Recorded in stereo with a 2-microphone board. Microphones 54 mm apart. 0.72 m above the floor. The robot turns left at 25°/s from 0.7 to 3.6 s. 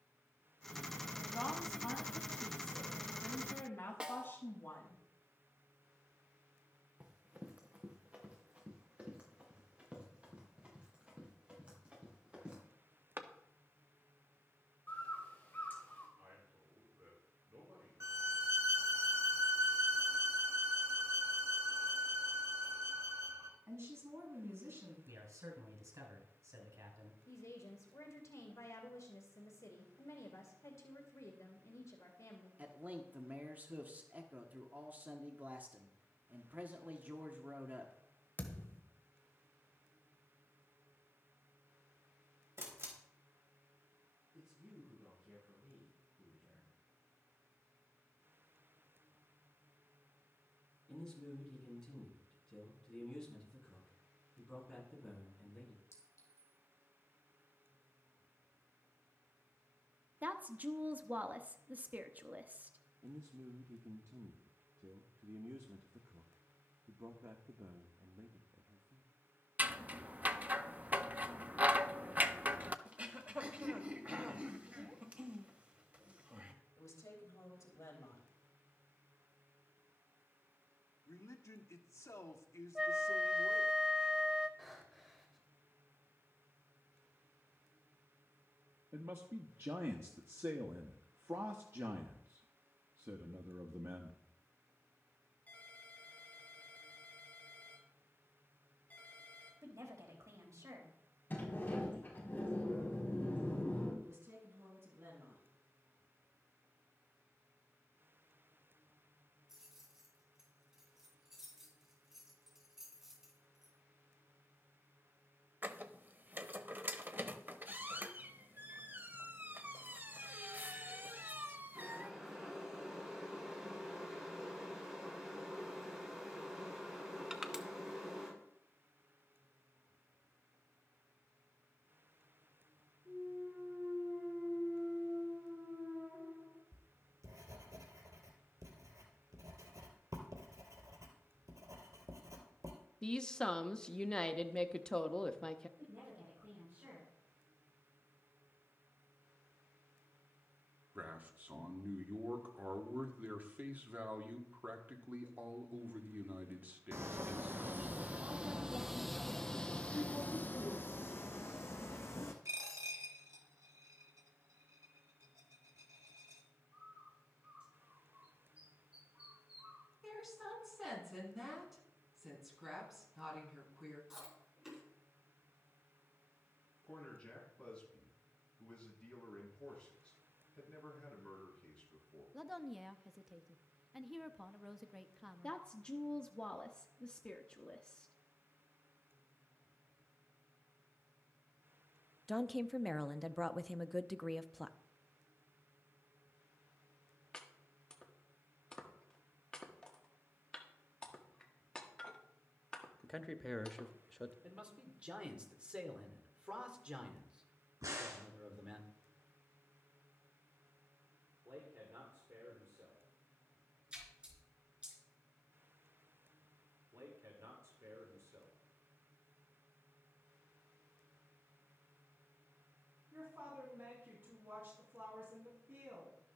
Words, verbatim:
Wrongs aren't repeats. Cleanser and mouthwash in one. She's more of a musician. We are certainly discovered, said the captain. These agents were entertained by abolitionists in the city, and many of us had two or three of them in each of our families. At length the mayor's hoofs echoed through all Sunday Glaston, and presently George rode up. It's you who don't care for me, he returned. In this mood he continued, till, to the amusement of the cook, he brought back the bone and laid it. That's Jules Wallace, the spiritualist. In this mood he continued, till, to the amusement of the cook, he brought back the bone and laid it at her feet. It was taken home to Glenmont. Religion itself is the same way. It must be giants that sail in, frost giants, said another of the men. We'd never get it clean, I'm sure. It was taken home to Glenmont. These sums united make a total, if my... Ca- We'd never get it clean, I'm sure. Drafts on New York are worth their face value practically all over the United States. There's some sense in that, said Scraps, nodding her queer. Coroner Jack Busby, who was a dealer in horses, had never had a murder case before. Laudonnière hesitated, and hereupon arose a great clamor. That's Jules Wallace, the spiritualist. Don came from Maryland and brought with him a good degree of pluck. Country parish of Shut. It must be giants that sail in it. Frost giants, said another of the men. Blake had not spared himself. Blake had not spared himself. Your father meant you to watch the flowers in the field,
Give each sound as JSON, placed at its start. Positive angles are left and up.
{"t": 1.3, "sound": "a woman speaking", "azimuth_deg": -175, "distance_m": 4.5}
{"t": 4.0, "sound": "a snare drum", "side_deg": -20, "distance_m": 1.1}
{"t": 7.0, "sound": "running footsteps", "side_deg": -35, "distance_m": 3.0}
{"t": 13.2, "sound": "a clap", "side_deg": -40, "distance_m": 1.1}
{"t": 14.9, "sound": "a bird", "side_deg": 35, "distance_m": 3.0}
{"t": 16.2, "sound": "a man speaking", "side_deg": -50, "distance_m": 7.5}
{"t": 18.0, "sound": "a violin", "side_deg": -75, "distance_m": 3.5}
{"t": 23.7, "sound": "a woman speaking", "side_deg": -60, "distance_m": 7.0}
{"t": 25.1, "sound": "a man speaking", "side_deg": -75, "distance_m": 4.0}
{"t": 27.3, "sound": "a woman speaking", "side_deg": 70, "distance_m": 2.0}
{"t": 32.6, "sound": "a man speaking", "side_deg": -30, "distance_m": 1.3}
{"t": 38.4, "sound": "a thud", "side_deg": 40, "distance_m": 1.7}
{"t": 42.6, "sound": "a camera shutter", "side_deg": -55, "distance_m": 4.0}
{"t": 44.3, "sound": "a man speaking", "side_deg": -20, "distance_m": 7.0}
{"t": 50.9, "sound": "a man speaking", "side_deg": 10, "distance_m": 8.0}
{"t": 55.9, "sound": "a clink", "side_deg": 65, "distance_m": 3.5}
{"t": 60.2, "sound": "a woman speaking", "side_deg": -30, "distance_m": 0.9}
{"t": 63.0, "sound": "a man speaking", "side_deg": -65, "distance_m": 1.0}
{"t": 69.6, "sound": "scissors", "side_deg": -30, "distance_m": 0.6}
{"t": 72.8, "sound": "throat clearing", "side_deg": -25, "distance_m": 1.4}
{"t": 76.8, "sound": "a woman speaking", "side_deg": 70, "distance_m": 3.5}
{"t": 81.1, "sound": "a man speaking", "side_deg": 65, "distance_m": 1.4}
{"t": 82.8, "sound": "a flute", "side_deg": -15, "distance_m": 0.9}
{"t": 84.6, "sound": "breathing", "side_deg": -5, "distance_m": 2.5}
{"t": 88.9, "sound": "a man speaking", "side_deg": -55, "distance_m": 1.0}
{"t": 95.5, "sound": "a ringtone", "side_deg": 30, "distance_m": 3.5}
{"t": 99.6, "sound": "a woman speaking", "side_deg": -75, "distance_m": 3.5}
{"t": 101.3, "sound": "a sliding door", "side_deg": 35, "distance_m": 6.0}
{"t": 104.0, "sound": "a woman speaking", "side_deg": -55, "distance_m": 5.5}
{"t": 109.5, "sound": "keys jangling", "side_deg": -10, "distance_m": 4.0}
{"t": 115.6, "sound": "a squeak", "side_deg": -40, "distance_m": 0.8}
{"t": 121.8, "sound": "boiling", "side_deg": -15, "distance_m": 6.5}
{"t": 127.3, "sound": "crushing", "side_deg": -10, "distance_m": 0.9}
{"t": 133.1, "sound": "a clunk", "side_deg": -25, "distance_m": 7.0}
{"t": 136.7, "sound": "writing", "side_deg": -80, "distance_m": 3.0}
{"t": 143.0, "sound": "a woman speaking", "side_deg": 15, "distance_m": 0.8}
{"t": 145.8, "sound": "a woman speaking", "side_deg": -50, "distance_m": 8.0}
{"t": 150.9, "sound": "a man speaking", "side_deg": -35, "distance_m": 1.6}
{"t": 156.9, "sound": "footsteps", "side_deg": -55, "distance_m": 1.5}
{"t": 162.4, "sound": "a dropped coin", "side_deg": -85, "distance_m": 2.0}
{"t": 166.7, "sound": "a bird", "side_deg": -25, "distance_m": 7.0}
{"t": 170.0, "sound": "a woman speaking", "side_deg": -5, "distance_m": 7.0}
{"t": 174.1, "sound": "chewing", "side_deg": -10, "distance_m": 9.0}
{"t": 176.8, "sound": "a man speaking", "side_deg": 15, "distance_m": 7.0}
{"t": 182.3, "sound": "a woman speaking", "side_deg": -5, "distance_m": 0.7}
{"t": 185.4, "sound": "a woman speaking", "side_deg": 20, "distance_m": 0.8}
{"t": 192.3, "sound": "a woman speaking", "side_deg": 0, "distance_m": 0.6}
{"t": 197.3, "sound": "chopping", "side_deg": 15, "distance_m": 1.6}
{"t": 203.0, "sound": "a man speaking", "side_deg": 5, "distance_m": 0.9}
{"t": 204.4, "sound": "a man speaking", "side_deg": -20, "distance_m": 2.0}
{"t": 207.8, "sound": "a crack", "side_deg": -80, "distance_m": 3.5}
{"t": 211.4, "sound": "a man speaking", "side_deg": -55, "distance_m": 3.0}
{"t": 213.9, "sound": "a splash", "side_deg": -20, "distance_m": 4.0}
{"t": 216.9, "sound": "a man speaking", "side_deg": -65, "distance_m": 3.0}
{"t": 223.1, "sound": "a woman speaking", "side_deg": -35, "distance_m": 7.5}